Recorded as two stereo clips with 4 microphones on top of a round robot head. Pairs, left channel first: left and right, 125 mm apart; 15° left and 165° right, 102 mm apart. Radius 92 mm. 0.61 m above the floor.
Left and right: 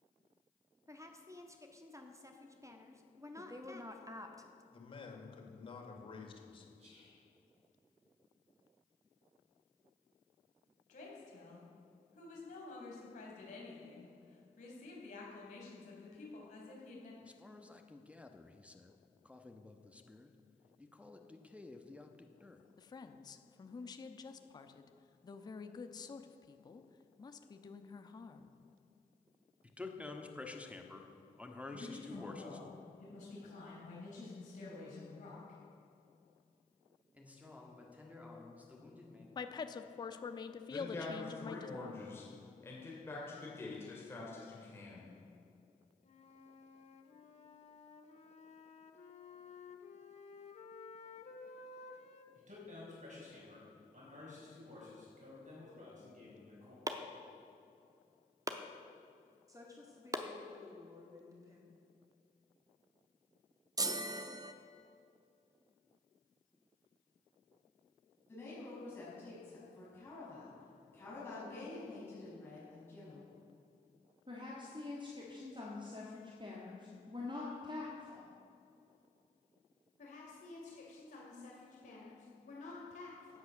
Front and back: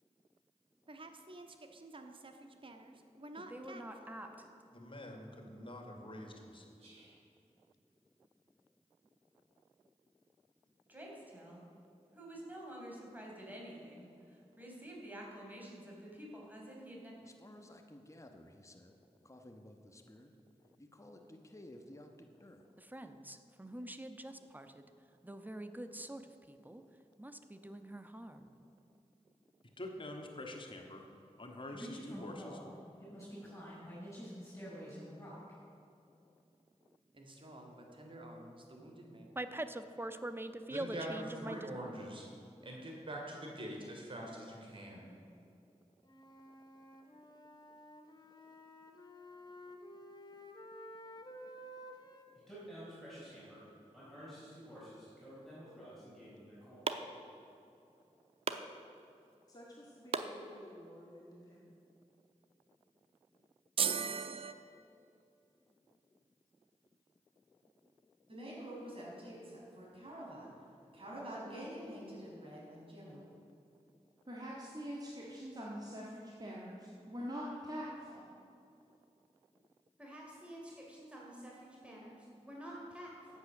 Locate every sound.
0.9 s a woman speaking: 150° right, 1.1 m
3.4 s a woman speaking: 110° right, 1.1 m
4.7 s a man speaking: 45° left, 2 m
6.8 s whispering: 135° right, 5 m
10.9 s a woman speaking: 120° left, 3.5 m
17.2 s a man speaking: 15° right, 0.9 m
22.8 s a woman speaking: 130° left, 0.8 m
29.6 s a man speaking: 10° right, 1.4 m
31.7 s a man speaking: 80° left, 5.5 m
37.1 s a man speaking: 165° right, 2.0 m
39.4 s a woman speaking: 130° left, 0.7 m
40.7 s a man speaking: 165° left, 2 m
46.0 s a flute: 60° left, 1.2 m
52.4 s a man speaking: 75° right, 4.5 m
56.9 s chopping: 155° right, 0.7 m
59.5 s a woman speaking: 30° right, 1.8 m
63.8 s a chime: 145° right, 0.6 m
68.3 s a woman speaking: 165° left, 5 m
74.3 s a woman speaking: 130° right, 1.6 m
80.0 s a woman speaking: 115° left, 2.5 m